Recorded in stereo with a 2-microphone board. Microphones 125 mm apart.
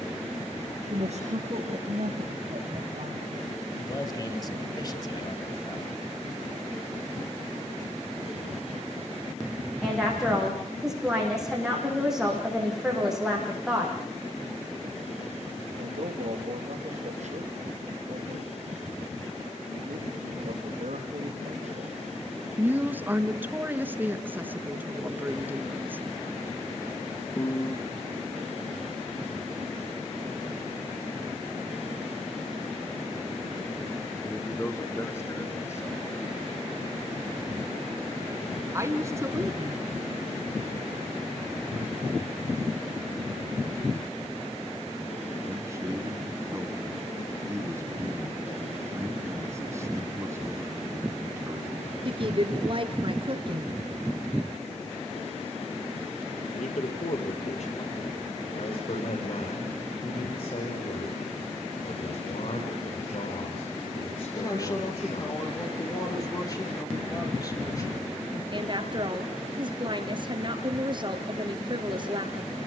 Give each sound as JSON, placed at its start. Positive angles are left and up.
{"t": 0.8, "sound": "a woman speaking", "side_deg": -55, "distance_m": 6.0}
{"t": 3.8, "sound": "a man speaking", "side_deg": 35, "distance_m": 3.0}
{"t": 9.8, "sound": "a woman speaking", "side_deg": -5, "distance_m": 8.5}
{"t": 15.8, "sound": "a man speaking", "side_deg": -65, "distance_m": 4.0}
{"t": 22.6, "sound": "a woman speaking", "side_deg": -15, "distance_m": 1.3}
{"t": 27.4, "sound": "a piano", "side_deg": 20, "distance_m": 0.8}
{"t": 34.2, "sound": "a man speaking", "side_deg": 20, "distance_m": 1.9}
{"t": 38.7, "sound": "a woman speaking", "side_deg": -20, "distance_m": 1.5}
{"t": 45.5, "sound": "a man speaking", "side_deg": -25, "distance_m": 1.3}
{"t": 52.0, "sound": "a woman speaking", "side_deg": -45, "distance_m": 1.7}
{"t": 56.5, "sound": "a man speaking", "side_deg": 65, "distance_m": 3.5}
{"t": 58.6, "sound": "a man speaking", "side_deg": 65, "distance_m": 7.0}
{"t": 64.3, "sound": "a woman speaking", "side_deg": 30, "distance_m": 4.0}
{"t": 68.5, "sound": "a woman speaking", "side_deg": -40, "distance_m": 2.5}